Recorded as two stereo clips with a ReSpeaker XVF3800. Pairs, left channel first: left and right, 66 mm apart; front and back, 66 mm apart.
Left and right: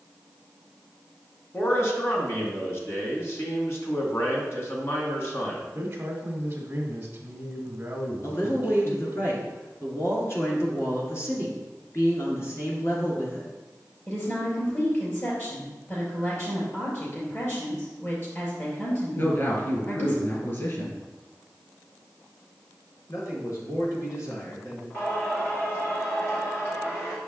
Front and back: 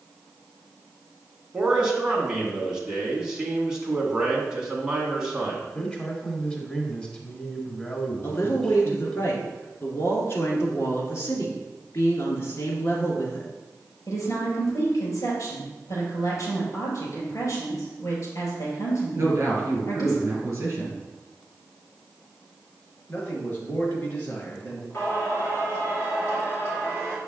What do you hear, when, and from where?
1.5 s a man speaking: 110° left, 2 m
5.7 s a man speaking: 70° right, 1.3 m
8.2 s a woman speaking: 50° left, 2.5 m
14.1 s a woman speaking: 35° left, 3.5 m
19.1 s a man speaking: 135° left, 3.5 m
23.1 s a man speaking: 65° left, 2.5 m
24.9 s singing: 50° left, 3.5 m